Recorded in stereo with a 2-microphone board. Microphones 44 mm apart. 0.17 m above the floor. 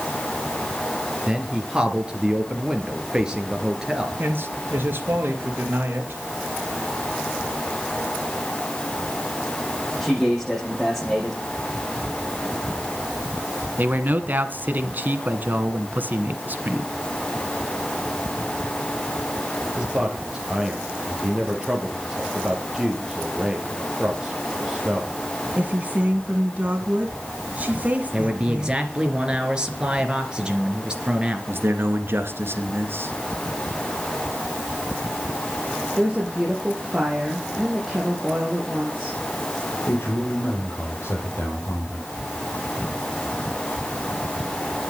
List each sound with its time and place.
1.3 s a man speaking: 15° right (ahead or behind), 3 m
4.2 s a man speaking: 50° right (ahead or behind), 3.5 m
10.0 s a man speaking: 10° left (ahead or behind), 8 m
13.8 s a man speaking: 45° right (ahead or behind), 1.7 m
19.8 s a man speaking: 15° right (ahead or behind), 4.5 m
25.6 s a woman speaking: 35° right (ahead or behind), 1.9 m
28.1 s a man speaking: 20° right (ahead or behind), 3.5 m
31.5 s a man speaking: 60° right (ahead or behind), 2.5 m
36.0 s a woman speaking: 5° right (ahead or behind), 3.5 m
39.9 s a man speaking: 65° left (ahead or behind), 5 m